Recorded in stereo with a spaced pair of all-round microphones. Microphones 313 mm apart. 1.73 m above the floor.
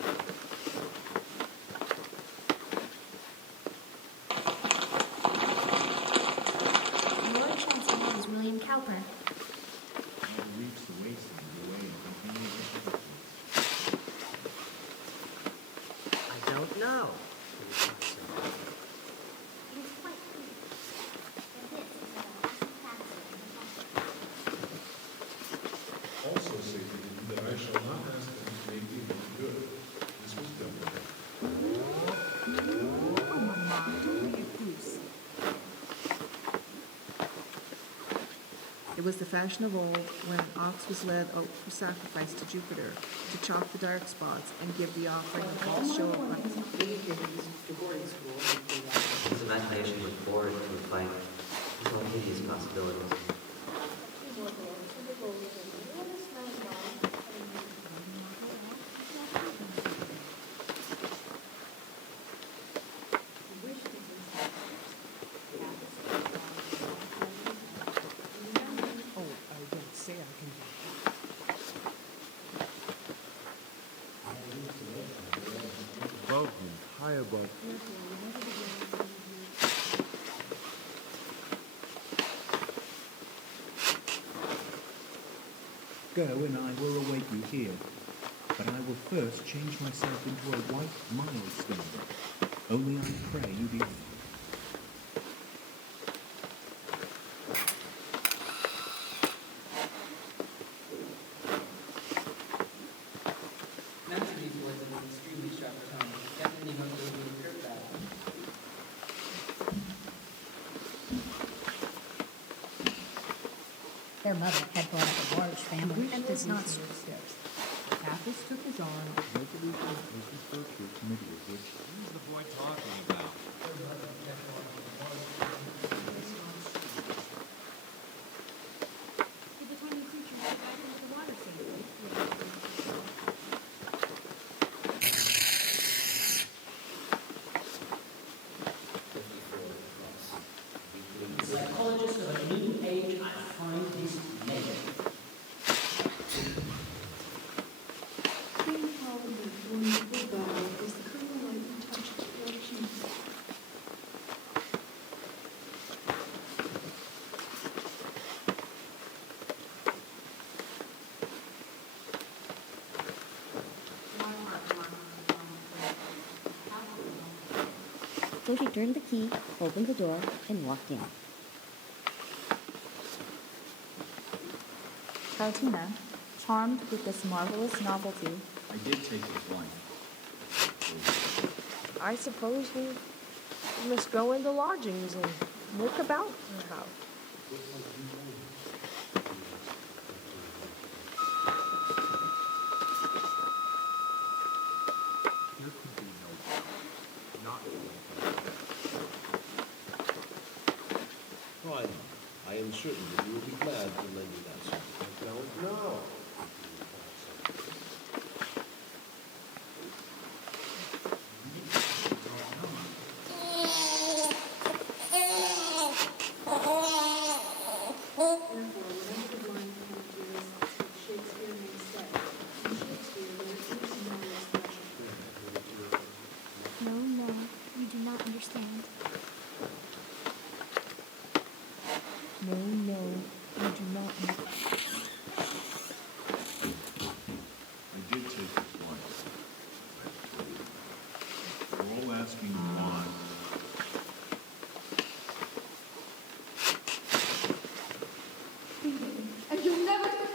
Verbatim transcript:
The Lord Chancellor is William Cowper. Reaps the waste of the way and continues. I don't know. Also say to him that I shall not ask that his name be made good. This was done with him. Oh, Mama, read goose. It was the fashion of old, when an ox was led out for sacrifice to Jupiter, to chalk the dark spots and give the offering a false show of life. His imagination looked forward to a fight. He saw hideous possibilities. Above him, high above. Go and I will await you here, but I will first change myself into a white milestone. Only I pray you be. Their mother had brought up a large family and does not serve steps. Athos took his arm. Nobody was referred to a committee of which. Who's the boy talking about? Did the tiny creature get back into the water safely? Psychologists of a new age, I find this negative. King Parliament, wonderful battle, is the colonel lightly touched your cheek. So she turned the key, opened the door, and walked in. Cartina, charmed with this marvelous novelty. I did take his wife. I suppose we must go into lodgings and look about the house. There could be no doubt. Not Why, I am certain that you will be glad to lend me that service. I don't know. No, no, you do not understand. No, no, you do not understand. I did take it twice. We're all asking why.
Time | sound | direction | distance
4.3 | a rattle | 20° right (ahead or behind) | 0.8 m
7.2 | a woman speaking | 40° left (ahead or behind) | 1.5 m
10.2 | a man speaking | 75° right (ahead or behind) | 2.0 m
16.3 | a man speaking | 50° left (ahead or behind) | 0.8 m
19.7 | a woman speaking | 5° right (ahead or behind) | 4.5 m
26.2 | a man speaking | 35° right (ahead or behind) | 7.5 m
31.4 | an alarm | 60° right (ahead or behind) | 2 m
33.3 | a woman speaking | 50° left (ahead or behind) | 1.3 m
39.0 | a woman speaking | 45° right (ahead or behind) | 0.8 m
45.4 | a woman speaking | 20° right (ahead or behind) | 5.5 m
46.8 | a man speaking | 30° right (ahead or behind) | 4 m
49.2 | a man speaking | 60° right (ahead or behind) | 8 m
54.0 | a woman speaking | 10° right (ahead or behind) | 9 m
57.8 | a woman speaking | 70° right (ahead or behind) | 1.1 m
63.5 | a woman speaking | 25° right (ahead or behind) | 4.5 m
69.2 | a woman speaking | 20° right (ahead or behind) | 1.0 m
74.2 | a man speaking | 15° left (ahead or behind) | 7 m
76.2 | a man speaking | 55° right (ahead or behind) | 0.6 m
77.6 | a woman speaking | 30° right (ahead or behind) | 2 m
86.2 | a man speaking | 25° right (ahead or behind) | 0.9 m
93.0 | an explosion | 30° right (ahead or behind) | 0.6 m
97.5 | a camera shutter | 65° right (ahead or behind) | 1.5 m
104.0 | a man speaking | 35° right (ahead or behind) | 6 m
108.0 | a whoosh | 20° left (ahead or behind) | 9.5 m
114.2 | a woman speaking | 25° left (ahead or behind) | 1.1 m
115.8 | a woman speaking | 35° right (ahead or behind) | 1.7 m
119.3 | a man speaking | 35° left (ahead or behind) | 0.7 m
121.9 | a man speaking | 70° right (ahead or behind) | 1.7 m
123.6 | a woman speaking | 50° right (ahead or behind) | 7 m
129.6 | a woman speaking | 55° right (ahead or behind) | 1.3 m
135.0 | tearing paper | 30° right (ahead or behind) | 0.5 m
139.1 | a man speaking | 60° right (ahead or behind) | 5 m
141.3 | a man speaking | 40° right (ahead or behind) | 8.5 m
146.0 | a sneeze | 35° right (ahead or behind) | 4 m
148.6 | a woman speaking | centre (ahead or behind) | 4 m
151.9 | running footsteps | 15° right (ahead or behind) | 4.5 m
157.4 | crushing | 75° right (ahead or behind) | 7.5 m
164.1 | a woman speaking | 85° right | 6 m
168.4 | a woman speaking | 20° left (ahead or behind) | 0.5 m
175.3 | a woman speaking | 10° left (ahead or behind) | 0.9 m
178.7 | a man speaking | 45° right (ahead or behind) | 2.5 m
182.0 | a woman speaking | centre (ahead or behind) | 0.6 m
187.5 | a man speaking | 10° right (ahead or behind) | 5 m
191.2 | a flute | 10° left (ahead or behind) | 0.7 m
195.6 | a man speaking | 55° left (ahead or behind) | 1.3 m
201.6 | a man speaking | 20° left (ahead or behind) | 1.6 m
205.0 | a man speaking | 20° right (ahead or behind) | 2.5 m
211.2 | a man speaking | 75° right (ahead or behind) | 8 m
213.3 | a baby crying | 15° right (ahead or behind) | 2.5 m
218.5 | a woman speaking | centre (ahead or behind) | 5.5 m
225.0 | a man speaking | 45° right (ahead or behind) | 3.5 m
226.8 | a woman speaking | 65° right (ahead or behind) | 0.5 m
232.4 | a woman speaking | 20° left (ahead or behind) | 0.6 m
234.4 | a cupboard door | 20° left (ahead or behind) | 0.6 m
237.9 | a man speaking | 65° right (ahead or behind) | 3 m
242.5 | a piano | 70° right (ahead or behind) | 5 m
248.8 | a shout | 5° right (ahead or behind) | 4 m